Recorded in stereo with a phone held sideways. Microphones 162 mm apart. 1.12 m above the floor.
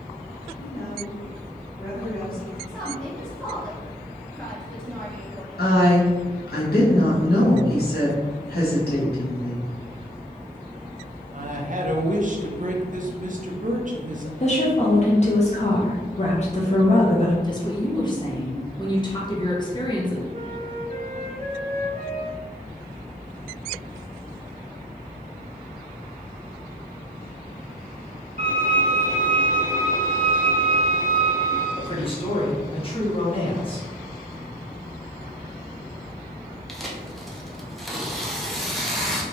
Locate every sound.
0.6 s a woman speaking: 70° left (ahead or behind), 1.4 m
2.7 s a woman speaking: 5° left (ahead or behind), 1.9 m
5.6 s a woman speaking: 75° left (ahead or behind), 1.2 m
11.3 s a woman speaking: 55° right (ahead or behind), 0.5 m
14.4 s a woman speaking: 45° left (ahead or behind), 0.6 m
17.4 s a woman speaking: 25° left (ahead or behind), 0.9 m
20.3 s a flute: 45° right (ahead or behind), 1.0 m
28.4 s a violin: 60° left (ahead or behind), 1.4 m
31.8 s a man speaking: 35° left (ahead or behind), 1.1 m
36.7 s tearing paper: centre (ahead or behind), 0.6 m